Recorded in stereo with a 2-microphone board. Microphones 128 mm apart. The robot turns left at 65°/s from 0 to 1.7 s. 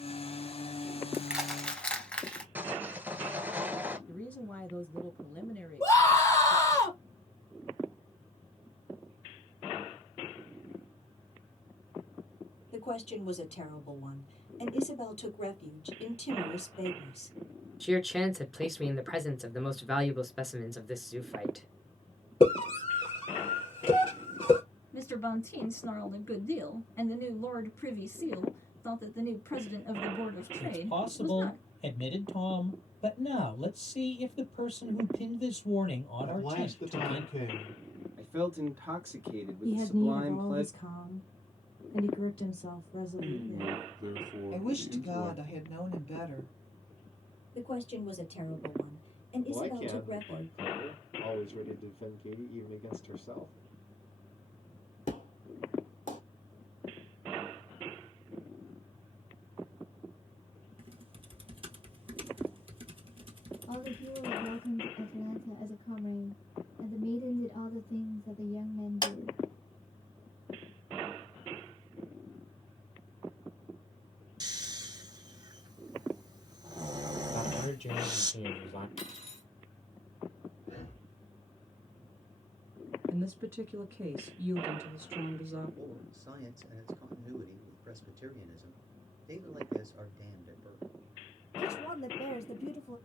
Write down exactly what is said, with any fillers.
The reason why those little preliminary... The question was a terrible one, and Isabel took refuge in timorous vagueness. Sheer chance had placed me in the presence of the most valuable specimens of this zoophyte. Mister Bonteen snarled a good deal, and the new Lord Privy Seal thought that the new president of the Board of Trade It's possible, was not... admitted Tom. But now, let's see if the person who pinned this warning on At our last the time came. I felt intoxicated with he the sublime pleasure. calm, and he gripped himself resolutely. I wish to God I had known him better. The question was a terrible one, and well, Isabel took refuge. Always ready to defend Katie, even against herself. All the heroes welcomed Atalanta as a comrade, and the maiden did all the things that the young men did. In this particular case, yielding to the strong desire for science and its continuity with Presbyterianism, data like this are damned at birth. Each one that bears the beautiful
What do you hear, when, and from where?
1.1 s crushing: 15° right (ahead or behind), 1.2 m; by 2.5 s 10° left (ahead or behind), 1.2 m
2.5 s sawing: 15° right (ahead or behind), 1.0 m
4.1 s a woman speaking: 10° left (ahead or behind), 1.6 m
5.8 s a scream: 30° left (ahead or behind), 2.0 m
12.7 s a woman speaking: 60° left (ahead or behind), 3 m
17.8 s a man speaking: centre (ahead or behind), 1.2 m
22.4 s a scream: 45° left (ahead or behind), 2.5 m
24.9 s a woman speaking: 20° left (ahead or behind), 1.8 m
30.6 s a man speaking: 65° left (ahead or behind), 3 m
36.2 s a man speaking: 55° left (ahead or behind), 3 m
38.2 s a man speaking: 20° right (ahead or behind), 1.1 m
39.6 s a woman speaking: 50° left (ahead or behind), 2 m
43.2 s a man speaking: 35° right (ahead or behind), 1.5 m
44.5 s a woman speaking: 55° left (ahead or behind), 2 m
47.5 s a woman speaking: 55° left (ahead or behind), 2.5 m
49.5 s a man speaking: 55° left (ahead or behind), 2.5 m
55.1 s an explosion: 80° left, 2 m
60.8 s typing on a keyboard: 45° right (ahead or behind), 0.9 m
63.7 s a woman speaking: 50° left (ahead or behind), 1.7 m
69.0 s a clap: 40° left (ahead or behind), 2.0 m
74.4 s snoring: 35° right (ahead or behind), 0.6 m
77.3 s a man speaking: 60° left (ahead or behind), 3 m
79.0 s cutlery clinking: 55° left (ahead or behind), 1.7 m
80.6 s breathing: 60° left (ahead or behind), 2.0 m
83.1 s a woman speaking: 20° right (ahead or behind), 1.1 m
85.8 s a man speaking: 30° right (ahead or behind), 1.8 m
91.6 s a woman speaking: 55° left (ahead or behind), 2.5 m